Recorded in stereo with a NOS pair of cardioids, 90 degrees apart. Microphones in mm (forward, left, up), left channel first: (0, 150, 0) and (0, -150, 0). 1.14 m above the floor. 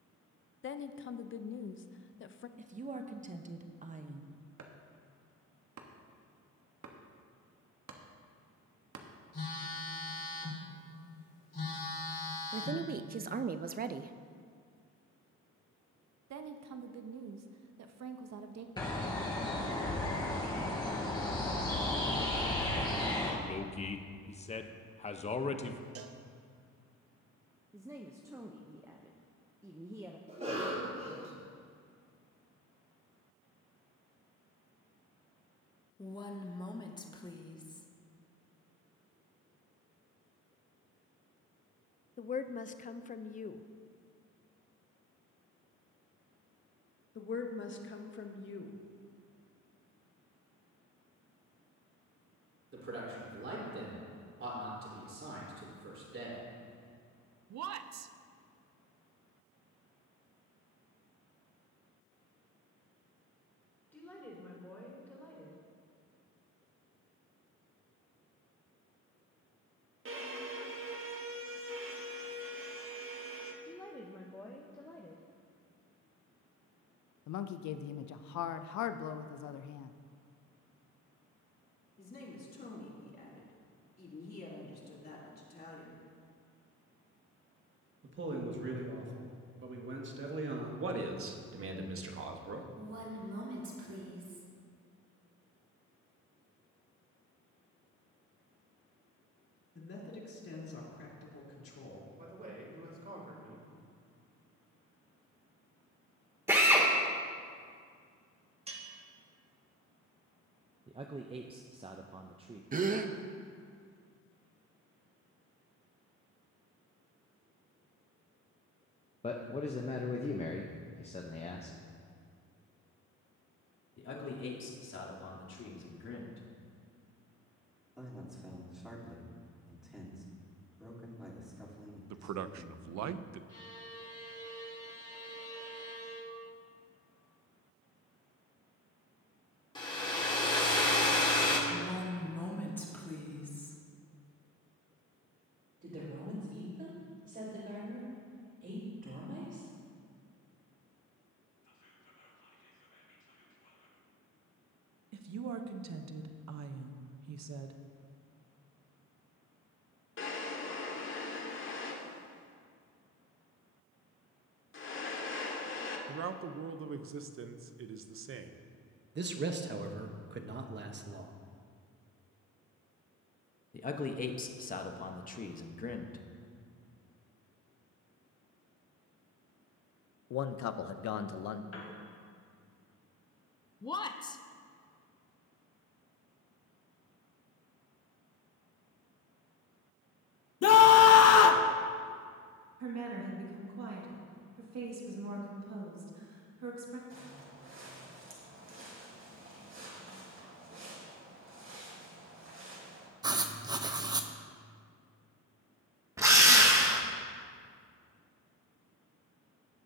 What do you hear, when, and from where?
0.6 s a woman speaking: 40° left, 0.6 m
2.6 s a woman speaking: 25° right, 0.9 m
4.6 s chopping: 70° right, 1.1 m
9.3 s a phone buzzing: 30° left, 4 m
12.5 s a woman speaking: 30° right, 0.5 m
16.3 s a woman speaking: 60° right, 0.9 m
18.8 s a bird: 15° left, 3 m
23.4 s a man speaking: 20° left, 0.9 m
25.9 s a cowbell: 50° right, 0.8 m
27.7 s a woman speaking: 10° right, 0.7 m
30.3 s a cough: 20° right, 3.5 m
36.0 s a woman speaking: 15° left, 1.3 m
42.2 s a woman speaking: 25° left, 0.6 m
47.1 s a woman speaking: 40° left, 1.3 m
52.7 s a man speaking: 45° right, 4 m
57.5 s a woman speaking: 65° right, 0.6 m
63.9 s a woman speaking: 10° left, 3.5 m
70.0 s a violin: 45° right, 1.5 m
73.6 s a woman speaking: 10° left, 1.0 m
77.3 s a woman speaking: 70° left, 0.5 m
82.0 s a woman speaking: 30° left, 3 m
88.0 s a man speaking: 40° right, 1.8 m
90.8 s a man speaking: 45° right, 1.3 m
92.8 s a woman speaking: 55° right, 4 m
99.7 s a man speaking: 50° left, 3.5 m
102.2 s a man speaking: 30° right, 3 m
106.5 s a drill: 10° right, 2.5 m
108.7 s a bell: 20° right, 1.3 m
110.9 s a man speaking: 20° right, 0.6 m
112.7 s a gasp: 25° right, 0.7 m
119.2 s a man speaking: 20° left, 0.8 m
124.0 s a man speaking: 60° left, 3 m
128.0 s a man speaking: straight ahead, 3 m
132.1 s a man speaking: 65° right, 0.6 m
133.5 s a violin: 25° left, 2.5 m
139.8 s a hair dryer: 15° left, 1.9 m
141.7 s a woman speaking: 5° left, 2.5 m
145.8 s a woman speaking: 40° right, 4 m
151.6 s whispering: 30° left, 2.5 m
155.1 s a woman speaking: 65° right, 0.9 m
160.2 s a drawer: 45° left, 1.5 m
166.1 s a man speaking: 45° right, 0.7 m
169.2 s a man speaking: 35° right, 1.1 m
173.7 s a man speaking: 30° left, 1.1 m
180.3 s a man speaking: 65° left, 0.7 m
181.7 s a piano: 50° left, 2.5 m
183.8 s a woman speaking: 15° left, 0.6 m
190.6 s a scream: 55° left, 0.8 m
192.8 s a woman speaking: 60° right, 2 m
197.1 s footsteps: 45° right, 3.5 m
203.2 s writing: 15° right, 0.7 m
206.2 s a drill: 10° right, 1.2 m